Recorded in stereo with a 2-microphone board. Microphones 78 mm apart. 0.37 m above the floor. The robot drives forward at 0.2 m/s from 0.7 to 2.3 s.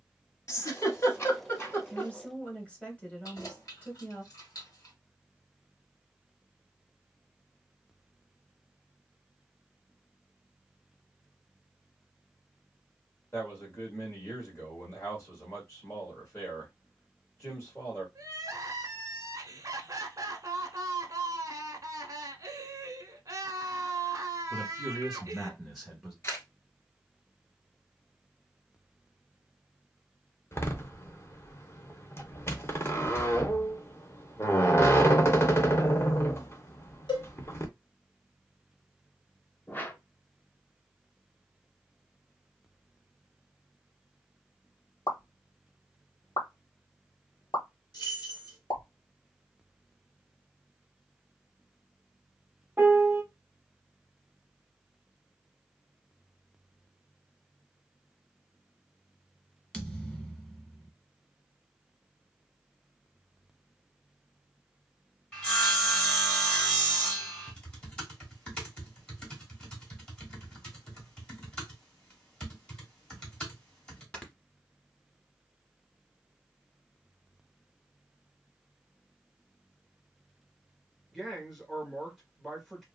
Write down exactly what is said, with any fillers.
It was so unexpected, it almost took me off. That was a good many years ago when the house was a much smaller affair. Jim's father But a furious madness had bes- Gangs are marked by fraternity.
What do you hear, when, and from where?
0.5 s a giggle: 40° left (ahead or behind), 0.7 m; by 2.1 s 30° left (ahead or behind), 0.9 m
1.9 s a woman speaking: 15° left (ahead or behind), 1.0 m
3.2 s keys jangling: 45° left (ahead or behind), 1.2 m
13.3 s a man speaking: 30° left (ahead or behind), 1.5 m
18.1 s crying: 45° right (ahead or behind), 0.6 m
24.5 s a man speaking: centre (ahead or behind), 1.2 m
26.2 s a camera shutter: 35° left (ahead or behind), 1.0 m
30.5 s a door slam: 30° left (ahead or behind), 0.6 m
37.1 s a cowbell: 75° left (ahead or behind), 1.2 m
39.7 s a whoosh: 25° left (ahead or behind), 0.5 m
45.1 s a pop: 60° left (ahead or behind), 0.7 m
47.9 s keys jangling: 60° left (ahead or behind), 1.3 m
52.8 s a piano: 25° right (ahead or behind), 0.9 m
59.7 s a thud: 15° left (ahead or behind), 0.7 m
65.3 s sawing: 15° left (ahead or behind), 1.7 m
67.5 s typing on a keyboard: 15° left (ahead or behind), 1.4 m
74.1 s snoring: 10° left (ahead or behind), 0.8 m
81.1 s a man speaking: 5° left (ahead or behind), 1.3 m